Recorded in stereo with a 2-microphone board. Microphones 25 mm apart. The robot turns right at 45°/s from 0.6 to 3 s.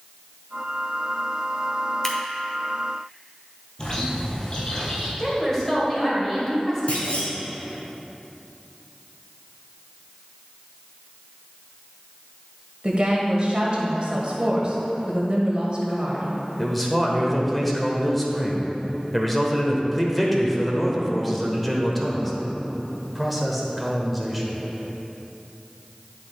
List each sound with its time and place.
2.0 s scissors: 15° left (ahead or behind), 1.2 m
3.8 s a bird: 30° left (ahead or behind), 1.9 m
5.2 s a woman speaking: 10° left (ahead or behind), 2 m
6.9 s a clunk: 55° left (ahead or behind), 1.6 m
12.8 s a woman speaking: 40° right (ahead or behind), 1.5 m
16.6 s a man speaking: centre (ahead or behind), 1.1 m
23.1 s a man speaking: 5° right (ahead or behind), 1.2 m